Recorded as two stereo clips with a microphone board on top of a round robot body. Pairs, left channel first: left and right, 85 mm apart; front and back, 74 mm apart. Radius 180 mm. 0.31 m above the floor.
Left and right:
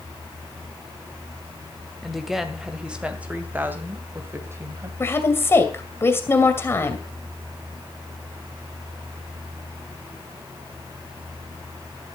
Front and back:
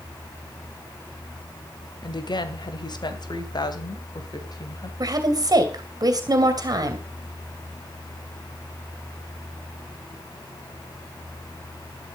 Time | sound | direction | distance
2.0 | a woman speaking | straight ahead | 2.5 m
5.0 | a woman speaking | 150° left | 2.5 m